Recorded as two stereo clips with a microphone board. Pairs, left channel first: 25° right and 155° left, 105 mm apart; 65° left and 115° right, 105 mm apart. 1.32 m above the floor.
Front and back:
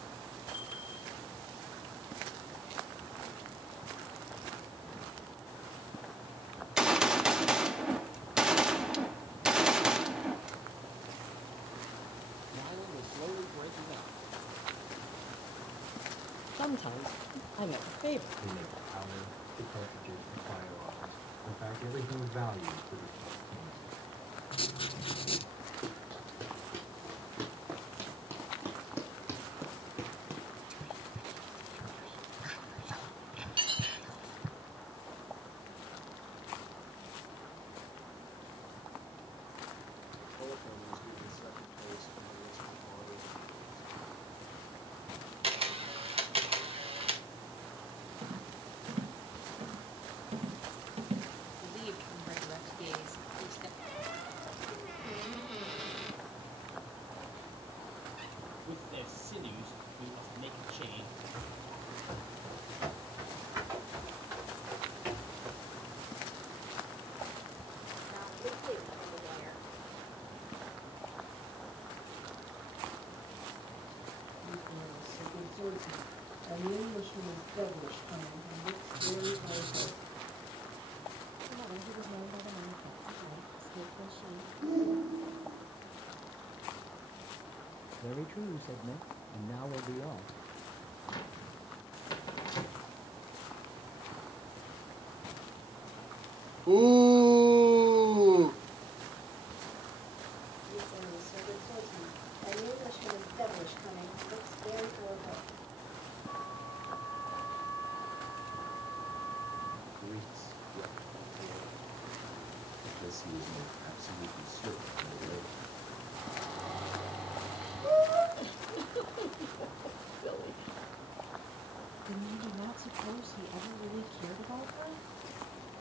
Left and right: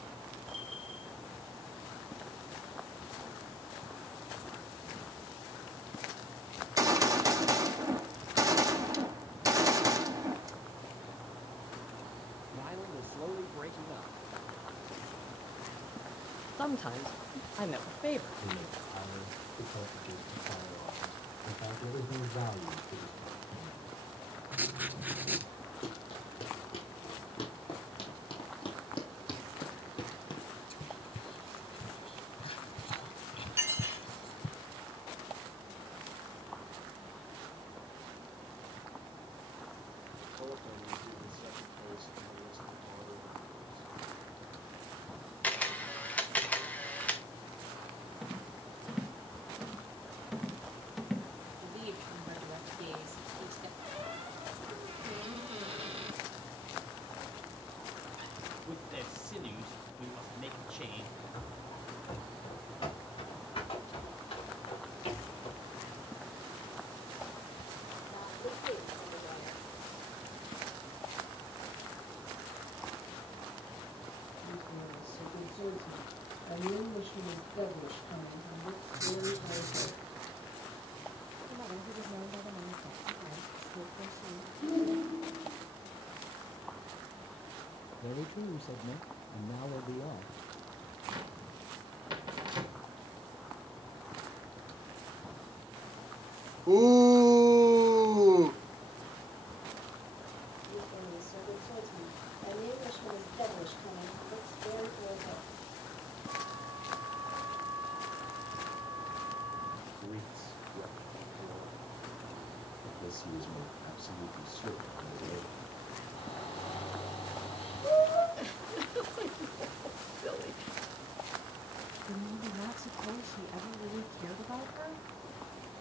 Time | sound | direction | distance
0.5 | a bell | 135° right | 4 m
6.6 | a gunshot | 125° right | 0.8 m
12.5 | a man speaking | straight behind | 0.9 m
16.6 | a man speaking | 10° right | 0.6 m
18.4 | a man speaking | 85° left | 3.5 m
24.5 | writing | 40° right | 0.6 m
25.8 | running footsteps | 90° left | 6 m
30.7 | whispering | 80° left | 0.6 m
33.6 | dishes clattering | 175° right | 0.5 m
40.2 | a man speaking | 70° right | 2 m
45.4 | a camera shutter | 140° left | 1.3 m
48.2 | a rattle | 160° left | 1.1 m
51.6 | a woman speaking | 115° right | 3 m
53.8 | a squeak | 110° right | 3 m
58.7 | a man speaking | 165° left | 1.9 m
61.3 | running footsteps | 110° left | 6 m
68.1 | a woman speaking | 90° left | 5.5 m
74.4 | a woman speaking | 95° left | 5.5 m
78.9 | writing | 170° right | 1.4 m
81.5 | a woman speaking | 170° right | 1.3 m
84.6 | a shout | 110° left | 3 m
88.0 | a man speaking | 50° left | 0.5 m
91.1 | a cupboard door | 70° right | 1.4 m
96.7 | a shout | 165° right | 0.6 m
100.7 | a woman speaking | 95° left | 6 m
106.2 | a flute | 85° right | 3 m
109.9 | a man speaking | 145° right | 3.5 m
112.8 | a man speaking | 100° left | 3 m
116.2 | a shout | 85° left | 6.5 m
118.4 | a giggle | 20° right | 1.4 m
122.1 | a woman speaking | 175° right | 1.7 m